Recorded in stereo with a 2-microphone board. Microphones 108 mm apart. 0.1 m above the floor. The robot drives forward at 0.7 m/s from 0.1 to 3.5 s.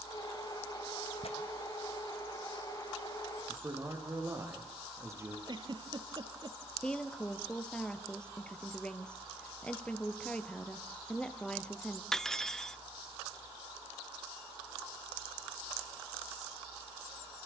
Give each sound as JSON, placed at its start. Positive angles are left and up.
{"t": 1.2, "sound": "tearing paper", "side_deg": 65, "distance_m": 2.5}
{"t": 3.5, "sound": "a man speaking", "side_deg": -25, "distance_m": 7.0}
{"t": 5.5, "sound": "a giggle", "side_deg": -45, "distance_m": 2.5}
{"t": 6.8, "sound": "a woman speaking", "side_deg": 10, "distance_m": 2.5}
{"t": 12.1, "sound": "cutlery clinking", "side_deg": 5, "distance_m": 0.9}